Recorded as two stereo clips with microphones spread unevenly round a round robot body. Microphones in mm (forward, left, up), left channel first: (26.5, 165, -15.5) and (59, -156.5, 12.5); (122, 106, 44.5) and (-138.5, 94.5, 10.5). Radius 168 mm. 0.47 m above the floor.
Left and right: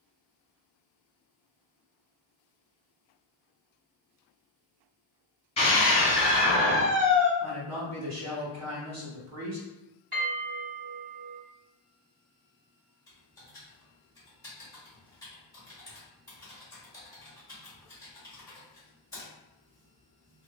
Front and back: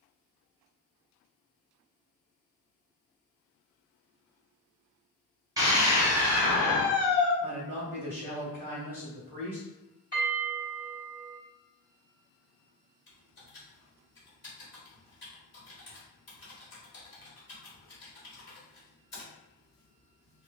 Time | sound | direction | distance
5.6 | a scream | 135° left | 1.2 m
7.4 | a man speaking | 85° right | 0.9 m
10.1 | a bell | 50° right | 1.5 m
13.1 | typing on a keyboard | 30° left | 1.6 m